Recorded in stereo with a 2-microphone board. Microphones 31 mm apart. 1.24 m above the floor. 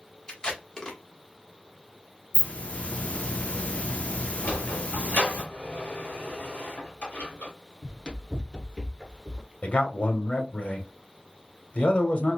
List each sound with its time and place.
0.3 s tape being pulled: 30° left (ahead or behind), 1.3 m
2.3 s a hiss: 50° left (ahead or behind), 0.6 m
4.4 s a sliding door: 65° left (ahead or behind), 2.0 m
7.8 s running footsteps: 20° left (ahead or behind), 1.2 m; by 9.5 s 10° right (ahead or behind), 1.6 m
9.6 s a man speaking: 55° left (ahead or behind), 1.1 m